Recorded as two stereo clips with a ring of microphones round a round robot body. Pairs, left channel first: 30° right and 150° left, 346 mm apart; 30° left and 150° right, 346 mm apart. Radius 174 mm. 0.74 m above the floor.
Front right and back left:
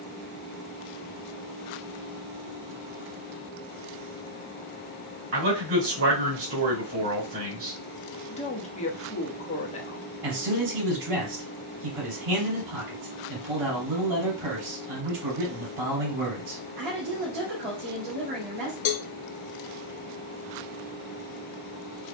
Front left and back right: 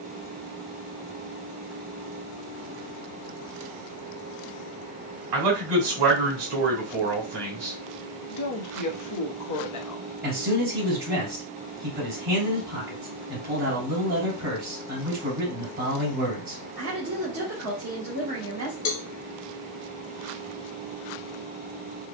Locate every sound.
5.3 s a man speaking: 155° right, 2.5 m
8.3 s a woman speaking: 35° left, 1.1 m
10.2 s a man speaking: 160° left, 3.5 m
16.8 s a woman speaking: 155° left, 1.9 m
18.9 s a cowbell: 25° right, 0.6 m